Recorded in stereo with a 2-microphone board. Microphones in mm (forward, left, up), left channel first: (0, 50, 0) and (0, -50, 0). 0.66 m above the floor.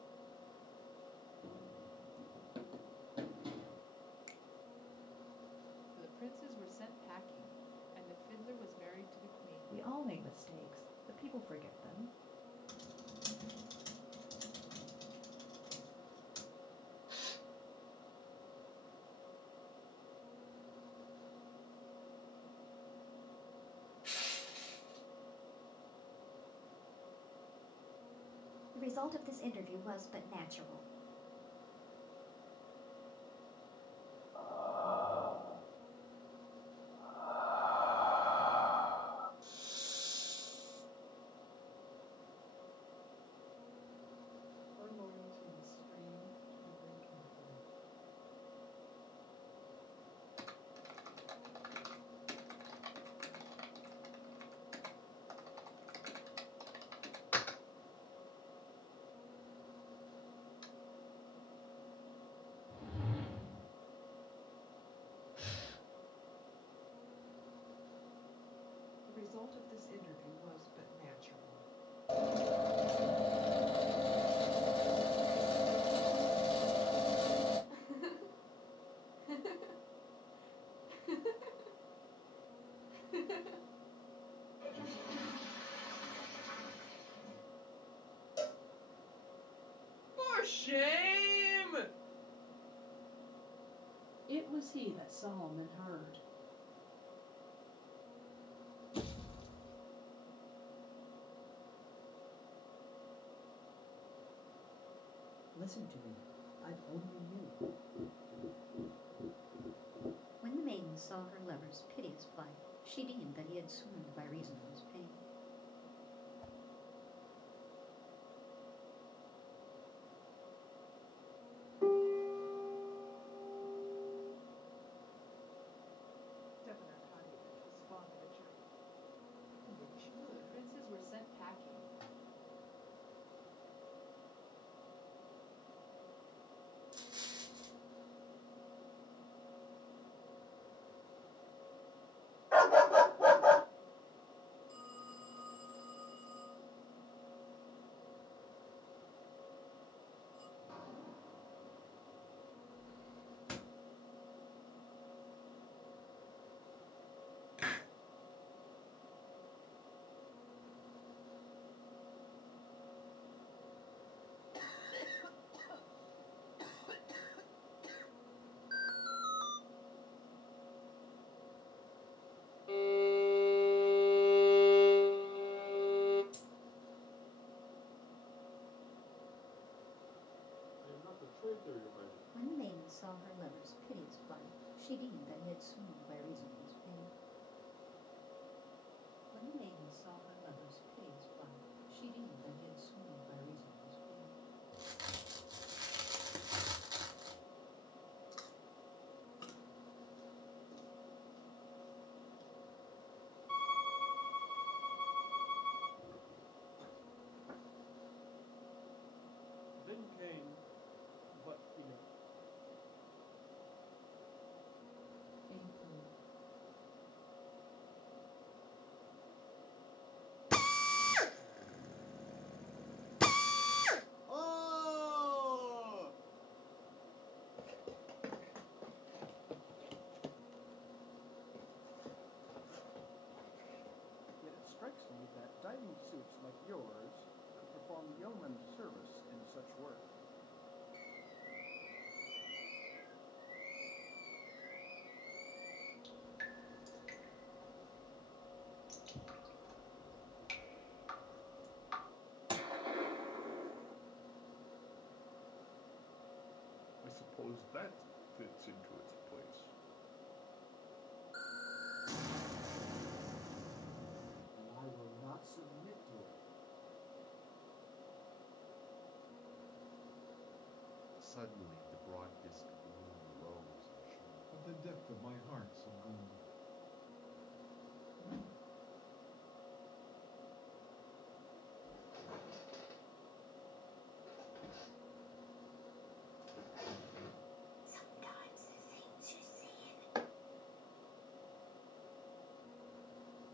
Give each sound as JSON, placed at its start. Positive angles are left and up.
{"t": 1.4, "sound": "running footsteps", "side_deg": -20, "distance_m": 0.9}
{"t": 4.3, "sound": "a finger snap", "side_deg": -45, "distance_m": 0.5}
{"t": 6.0, "sound": "a woman speaking", "side_deg": 0, "distance_m": 0.9}
{"t": 9.7, "sound": "a woman speaking", "side_deg": -10, "distance_m": 0.7}
{"t": 12.7, "sound": "typing on a keyboard", "side_deg": 45, "distance_m": 2.5}
{"t": 17.1, "sound": "tearing paper", "side_deg": -50, "distance_m": 1.4}
{"t": 24.0, "sound": "crushing", "side_deg": 10, "distance_m": 2.0}
{"t": 28.8, "sound": "a woman speaking", "side_deg": -25, "distance_m": 1.0}
{"t": 34.4, "sound": "breathing", "side_deg": 45, "distance_m": 1.0}
{"t": 39.4, "sound": "a hiss", "side_deg": -45, "distance_m": 0.7}
{"t": 44.8, "sound": "a woman speaking", "side_deg": 20, "distance_m": 2.5}
{"t": 50.4, "sound": "typing on a keyboard", "side_deg": -30, "distance_m": 0.7}
{"t": 57.3, "sound": "a door slam", "side_deg": 20, "distance_m": 0.7}
{"t": 60.6, "sound": "tapping", "side_deg": 50, "distance_m": 1.2}
{"t": 62.7, "sound": "a whoosh", "side_deg": 0, "distance_m": 1.8}
{"t": 65.4, "sound": "breathing", "side_deg": 10, "distance_m": 1.3}
{"t": 69.1, "sound": "a woman speaking", "side_deg": -5, "distance_m": 2.0}
{"t": 72.1, "sound": "a drill", "side_deg": 80, "distance_m": 1.2}
{"t": 77.7, "sound": "a giggle", "side_deg": 70, "distance_m": 2.0}
{"t": 84.6, "sound": "a toilet flushing", "side_deg": 25, "distance_m": 2.0}
{"t": 88.4, "sound": "a cowbell", "side_deg": 45, "distance_m": 1.3}
{"t": 90.2, "sound": "a shout", "side_deg": 30, "distance_m": 2.5}
{"t": 94.3, "sound": "a woman speaking", "side_deg": -50, "distance_m": 1.1}
{"t": 98.9, "sound": "a pop", "side_deg": 75, "distance_m": 1.5}
{"t": 105.5, "sound": "a man speaking", "side_deg": 30, "distance_m": 0.9}
{"t": 107.6, "sound": "tapping", "side_deg": -85, "distance_m": 1.0}
{"t": 110.4, "sound": "a woman speaking", "side_deg": 15, "distance_m": 1.1}
{"t": 116.4, "sound": "a whoosh", "side_deg": -5, "distance_m": 0.7}
{"t": 121.8, "sound": "a piano", "side_deg": -35, "distance_m": 0.7}
{"t": 126.6, "sound": "a woman speaking", "side_deg": 10, "distance_m": 1.5}
{"t": 130.3, "sound": "a woman speaking", "side_deg": 20, "distance_m": 2.0}
{"t": 132.0, "sound": "a splash", "side_deg": 85, "distance_m": 2.0}
{"t": 136.9, "sound": "an explosion", "side_deg": -50, "distance_m": 0.6}
{"t": 142.5, "sound": "a dog barking", "side_deg": 15, "distance_m": 1.5}
{"t": 144.7, "sound": "a phone ringing", "side_deg": 30, "distance_m": 2.5}
{"t": 150.6, "sound": "dripping", "side_deg": 15, "distance_m": 2.0}
{"t": 153.5, "sound": "a door slam", "side_deg": 10, "distance_m": 2.5}
{"t": 157.6, "sound": "a hiss", "side_deg": -10, "distance_m": 0.5}
{"t": 164.5, "sound": "a cough", "side_deg": 50, "distance_m": 0.8}
{"t": 168.7, "sound": "an alarm", "side_deg": -50, "distance_m": 0.5}
{"t": 172.7, "sound": "a violin", "side_deg": 60, "distance_m": 0.6}
{"t": 176.3, "sound": "a dropped coin", "side_deg": 60, "distance_m": 1.1}
{"t": 180.8, "sound": "a man speaking", "side_deg": 65, "distance_m": 1.4}
{"t": 182.3, "sound": "a woman speaking", "side_deg": 35, "distance_m": 1.3}
{"t": 189.3, "sound": "a woman speaking", "side_deg": -70, "distance_m": 1.9}
{"t": 194.7, "sound": "a crack", "side_deg": -45, "distance_m": 0.8}
{"t": 198.3, "sound": "chewing", "side_deg": 45, "distance_m": 0.8}
{"t": 203.5, "sound": "a violin", "side_deg": 10, "distance_m": 2.5}
{"t": 206.0, "sound": "footsteps", "side_deg": -10, "distance_m": 1.0}
{"t": 209.8, "sound": "a man speaking", "side_deg": -40, "distance_m": 0.6}
{"t": 215.5, "sound": "a woman speaking", "side_deg": 40, "distance_m": 0.8}
{"t": 220.5, "sound": "a drill", "side_deg": 10, "distance_m": 0.7}
{"t": 224.3, "sound": "a shout", "side_deg": 5, "distance_m": 0.8}
{"t": 227.6, "sound": "footsteps", "side_deg": -25, "distance_m": 1.7}
{"t": 234.4, "sound": "a man speaking", "side_deg": 20, "distance_m": 0.6}
{"t": 240.9, "sound": "a bird", "side_deg": 75, "distance_m": 2.5}
{"t": 246.0, "sound": "dripping", "side_deg": 0, "distance_m": 2.0}
{"t": 252.5, "sound": "a gunshot", "side_deg": -55, "distance_m": 1.2}
{"t": 257.0, "sound": "a man speaking", "side_deg": 30, "distance_m": 0.6}
{"t": 261.3, "sound": "an explosion", "side_deg": -35, "distance_m": 0.7}
{"t": 264.5, "sound": "a man speaking", "side_deg": 50, "distance_m": 1.7}
{"t": 271.2, "sound": "a man speaking", "side_deg": -5, "distance_m": 0.6}
{"t": 274.5, "sound": "a man speaking", "side_deg": 10, "distance_m": 1.0}
{"t": 278.2, "sound": "a whoosh", "side_deg": 55, "distance_m": 1.1}
{"t": 281.8, "sound": "a squeak", "side_deg": 30, "distance_m": 1.2}
{"t": 287.9, "sound": "whispering", "side_deg": 20, "distance_m": 1.9}
{"t": 290.1, "sound": "chopping", "side_deg": -45, "distance_m": 0.5}